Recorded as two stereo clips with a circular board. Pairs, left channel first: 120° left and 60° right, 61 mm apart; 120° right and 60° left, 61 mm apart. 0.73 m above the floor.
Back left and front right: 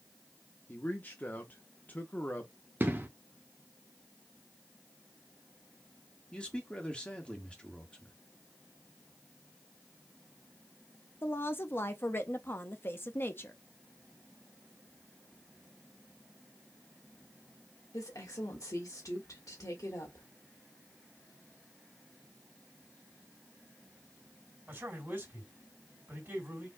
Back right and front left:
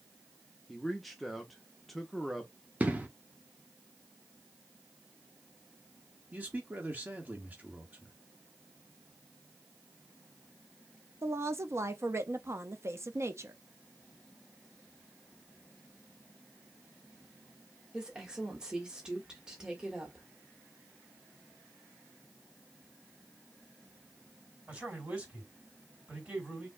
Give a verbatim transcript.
He reached out, took her up. You speak rather sadly, Mister Rocksmith. The laws of life are written upon the face of nature. His Excellency stooped to take it up. I tried whiskey, but it gave Rudy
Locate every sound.
0.7 s a man speaking: 155° left, 0.6 m
2.8 s an explosion: 5° right, 0.7 m
6.3 s a man speaking: 65° left, 1.1 m
11.2 s a woman speaking: 80° left, 0.6 m
17.9 s a woman speaking: 140° left, 1.4 m
24.7 s a man speaking: straight ahead, 2.5 m